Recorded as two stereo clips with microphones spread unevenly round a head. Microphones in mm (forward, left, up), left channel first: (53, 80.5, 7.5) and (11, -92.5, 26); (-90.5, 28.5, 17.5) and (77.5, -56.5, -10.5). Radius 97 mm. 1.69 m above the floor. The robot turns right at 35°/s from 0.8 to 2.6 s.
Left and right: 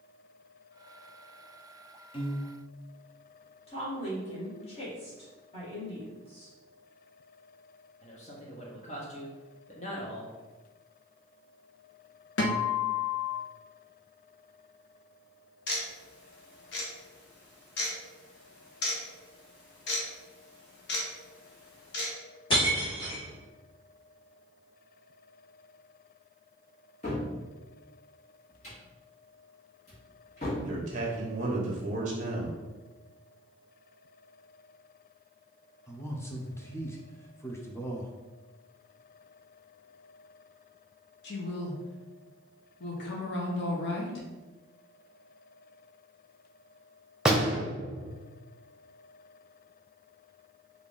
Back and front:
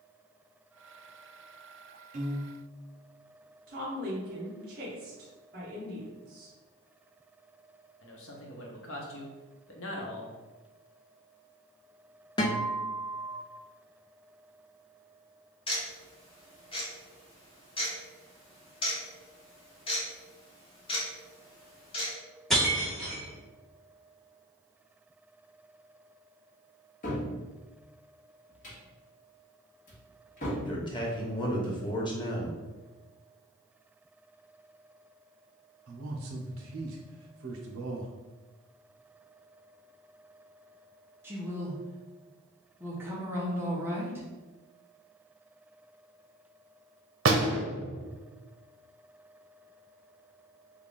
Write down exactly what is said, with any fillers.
Tom Lincoln chased by Indians. I know something of what it will cost you, but not all. They're attacking one of the forts now. I want something to eat, first of all. You will... will come around all right?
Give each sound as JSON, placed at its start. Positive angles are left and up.
{"t": 2.1, "sound": "a piano", "azimuth_deg": 20, "distance_m": 0.7}
{"t": 3.7, "sound": "a woman speaking", "azimuth_deg": 20, "distance_m": 1.3}
{"t": 8.0, "sound": "a man speaking", "azimuth_deg": 135, "distance_m": 0.9}
{"t": 12.4, "sound": "a guitar", "azimuth_deg": 95, "distance_m": 0.8}
{"t": 15.7, "sound": "ticking", "azimuth_deg": 105, "distance_m": 0.9}
{"t": 22.5, "sound": "breaking glass", "azimuth_deg": 95, "distance_m": 1.4}
{"t": 27.0, "sound": "a cupboard door", "azimuth_deg": 130, "distance_m": 1.2}
{"t": 30.6, "sound": "a man speaking", "azimuth_deg": -150, "distance_m": 0.8}
{"t": 35.9, "sound": "a man speaking", "azimuth_deg": 0, "distance_m": 0.8}
{"t": 41.2, "sound": "a woman speaking", "azimuth_deg": 55, "distance_m": 0.8}
{"t": 47.2, "sound": "a door slam", "azimuth_deg": -20, "distance_m": 1.0}